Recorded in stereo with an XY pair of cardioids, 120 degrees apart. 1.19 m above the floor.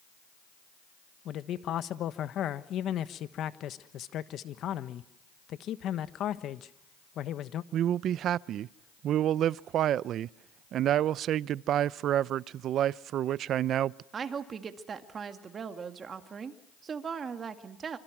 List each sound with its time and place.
1.2 s a man speaking: 60° left, 1.2 m
7.7 s a man speaking: 60° right, 0.5 m
14.1 s a woman speaking: 40° right, 2 m